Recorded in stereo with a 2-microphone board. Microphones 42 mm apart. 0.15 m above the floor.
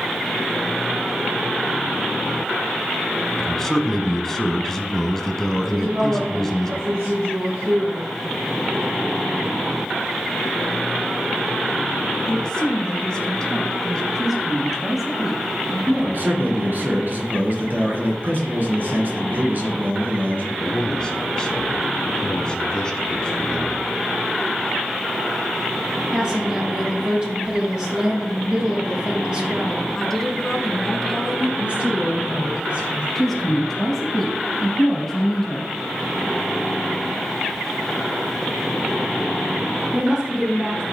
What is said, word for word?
It would certainly be absurd to suppose that there are any principles in this It seemed that his contempt was peacefully twice a week. No, it would certainly be absurd to suppose that there are any principles in the sense that babies are born with knowledge of the woman's sex, animals and vegetables for dinner. Passing that way, the virgin pitiless land in the middle of the thing described. I did it wrong and I got it. Mister Lord, please come in twice a week and more as we need her. We must be getting back.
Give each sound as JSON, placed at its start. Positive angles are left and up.
{"t": 3.4, "sound": "a man speaking", "side_deg": 10, "distance_m": 1.2}
{"t": 5.7, "sound": "a woman speaking", "side_deg": -55, "distance_m": 5.0}
{"t": 12.2, "sound": "a woman speaking", "side_deg": 20, "distance_m": 1.1}
{"t": 14.2, "sound": "a woman speaking", "side_deg": -10, "distance_m": 4.5}
{"t": 16.0, "sound": "a man speaking", "side_deg": -50, "distance_m": 3.0}
{"t": 20.6, "sound": "a man speaking", "side_deg": 20, "distance_m": 1.6}
{"t": 26.1, "sound": "a woman speaking", "side_deg": -30, "distance_m": 5.0}
{"t": 29.9, "sound": "a woman speaking", "side_deg": 10, "distance_m": 1.3}
{"t": 31.6, "sound": "a woman speaking", "side_deg": -30, "distance_m": 1.7}
{"t": 33.1, "sound": "a woman speaking", "side_deg": 15, "distance_m": 4.5}
{"t": 39.9, "sound": "a woman speaking", "side_deg": -15, "distance_m": 2.5}